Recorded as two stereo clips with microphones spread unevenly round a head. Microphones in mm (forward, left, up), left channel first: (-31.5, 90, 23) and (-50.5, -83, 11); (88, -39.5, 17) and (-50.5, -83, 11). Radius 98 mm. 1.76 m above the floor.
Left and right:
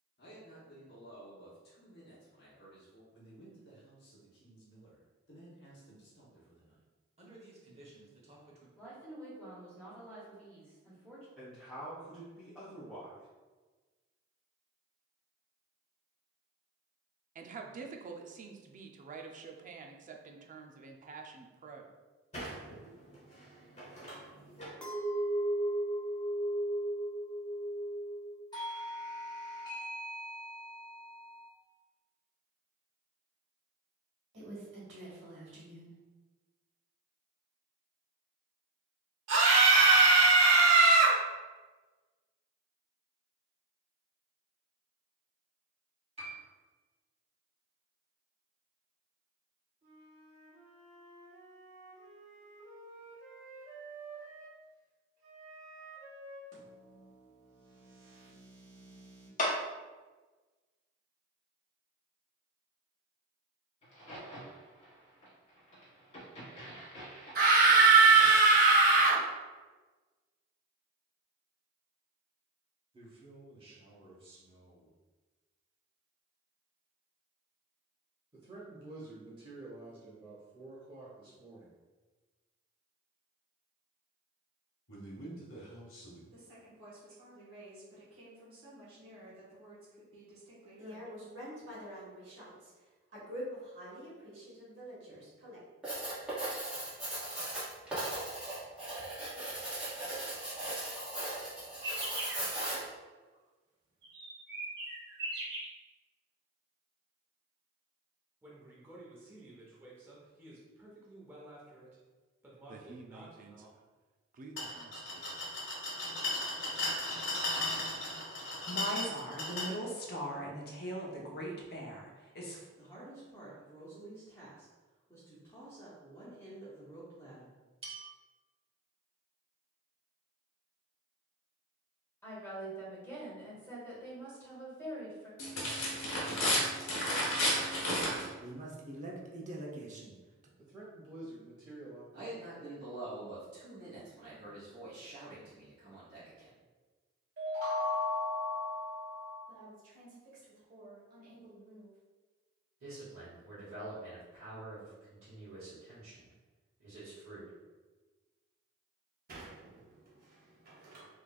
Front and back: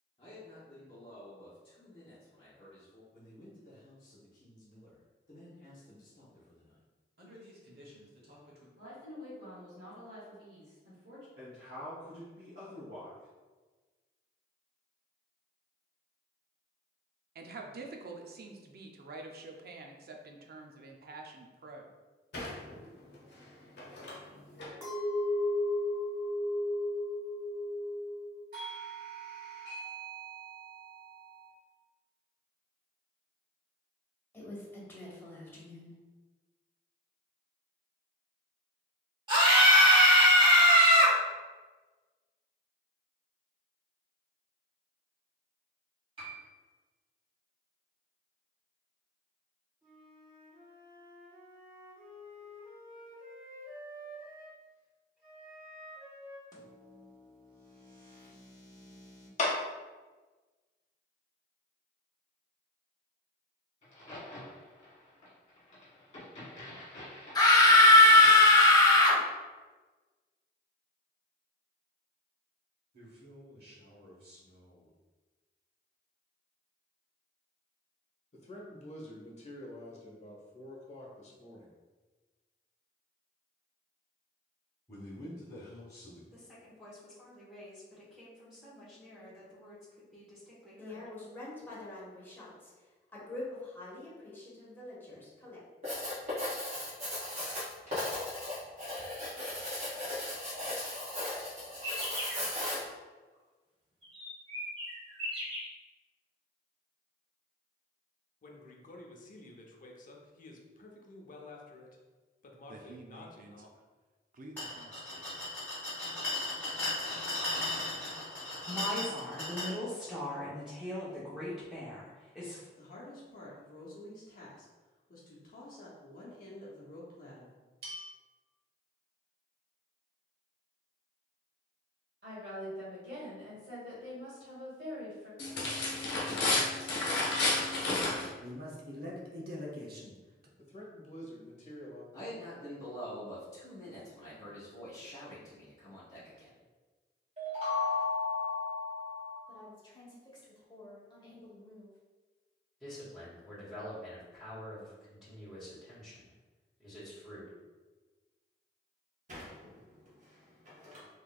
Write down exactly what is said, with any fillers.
I had not been below of two minutes when I heard his voice. When they went to the house of the king's miller, the men asked them to stop there for the night. Under these conditions, the talk between... Life in a wigwam was not a life of ease, unfortunately. And how could it be otherwise? And how difficult it seems to be to write of Chopin except in terms of impassioned prose. It was a dreadful afternoon. They feel a shower of snow. The threatened blizzard materialized at about four o'clock this morning. When they went to the house of the... The second voice was hardly raised, but it came from so much nearer that the words could be distinctly heard. The air was rent by their angry shouts. A group of highly appreciative villagers collected. When Grigori Vasilievich wakes up, he is perfectly well after it. But Marfa he not not. Clean the Mizar, the little star in the tail of the great bear, is... The hardest part of Rosalie's task was to toss up one end of the rope ladder. I rallied them again and said that they must have a very... Fr We must elect a delegation. The threatened blizzard materialized. I had not been below above two minutes when I heard his voice shouting to me to come on deck again. But I was transfixed with horror, unable to move. Discipline, or development of power of continuous attention, is its fruit.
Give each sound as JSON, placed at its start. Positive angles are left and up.
{"t": 0.2, "sound": "a man speaking", "azimuth_deg": 75, "distance_m": 1.0}
{"t": 3.1, "sound": "a man speaking", "azimuth_deg": 60, "distance_m": 1.1}
{"t": 7.2, "sound": "a man speaking", "azimuth_deg": -155, "distance_m": 1.2}
{"t": 8.8, "sound": "a woman speaking", "azimuth_deg": 165, "distance_m": 1.5}
{"t": 11.4, "sound": "a man speaking", "azimuth_deg": 170, "distance_m": 0.9}
{"t": 17.4, "sound": "a woman speaking", "azimuth_deg": -145, "distance_m": 0.5}
{"t": 22.3, "sound": "a sliding door", "azimuth_deg": 25, "distance_m": 0.9}
{"t": 24.8, "sound": "a clink", "azimuth_deg": 145, "distance_m": 0.6}
{"t": 28.5, "sound": "a doorbell", "azimuth_deg": 150, "distance_m": 1.4}
{"t": 34.3, "sound": "a woman speaking", "azimuth_deg": -60, "distance_m": 1.8}
{"t": 39.3, "sound": "a scream", "azimuth_deg": -105, "distance_m": 1.7}
{"t": 46.2, "sound": "a piano", "azimuth_deg": -130, "distance_m": 2.0}
{"t": 49.8, "sound": "a flute", "azimuth_deg": -90, "distance_m": 1.9}
{"t": 56.5, "sound": "a microwave", "azimuth_deg": -45, "distance_m": 1.5}
{"t": 59.4, "sound": "a clap", "azimuth_deg": 50, "distance_m": 0.6}
{"t": 63.8, "sound": "a crack", "azimuth_deg": 45, "distance_m": 1.6}
{"t": 67.3, "sound": "a scream", "azimuth_deg": -45, "distance_m": 1.2}
{"t": 72.9, "sound": "a man speaking", "azimuth_deg": -160, "distance_m": 1.4}
{"t": 78.3, "sound": "a man speaking", "azimuth_deg": -25, "distance_m": 1.3}
{"t": 84.9, "sound": "a man speaking", "azimuth_deg": 95, "distance_m": 1.3}
{"t": 86.3, "sound": "a woman speaking", "azimuth_deg": -75, "distance_m": 1.3}
{"t": 90.8, "sound": "a woman speaking", "azimuth_deg": -60, "distance_m": 1.7}
{"t": 95.8, "sound": "writing", "azimuth_deg": 180, "distance_m": 1.4}
{"t": 101.8, "sound": "a bird", "azimuth_deg": -110, "distance_m": 1.1}
{"t": 108.4, "sound": "a man speaking", "azimuth_deg": -15, "distance_m": 0.7}
{"t": 112.7, "sound": "a man speaking", "azimuth_deg": -140, "distance_m": 0.5}
{"t": 114.6, "sound": "a rattle", "azimuth_deg": 100, "distance_m": 1.3}
{"t": 118.7, "sound": "a woman speaking", "azimuth_deg": 110, "distance_m": 0.8}
{"t": 122.8, "sound": "a woman speaking", "azimuth_deg": 10, "distance_m": 0.8}
{"t": 127.8, "sound": "a bell", "azimuth_deg": -155, "distance_m": 1.2}
{"t": 132.2, "sound": "a woman speaking", "azimuth_deg": 160, "distance_m": 1.8}
{"t": 135.4, "sound": "tearing paper", "azimuth_deg": 50, "distance_m": 0.9}
{"t": 138.4, "sound": "a man speaking", "azimuth_deg": -145, "distance_m": 0.9}
{"t": 140.6, "sound": "a man speaking", "azimuth_deg": -25, "distance_m": 1.4}
{"t": 142.1, "sound": "a man speaking", "azimuth_deg": -45, "distance_m": 1.5}
{"t": 147.4, "sound": "a chime", "azimuth_deg": -120, "distance_m": 1.9}
{"t": 149.5, "sound": "a woman speaking", "azimuth_deg": -40, "distance_m": 1.4}
{"t": 152.8, "sound": "a man speaking", "azimuth_deg": -75, "distance_m": 1.7}
{"t": 159.3, "sound": "a sliding door", "azimuth_deg": -130, "distance_m": 1.1}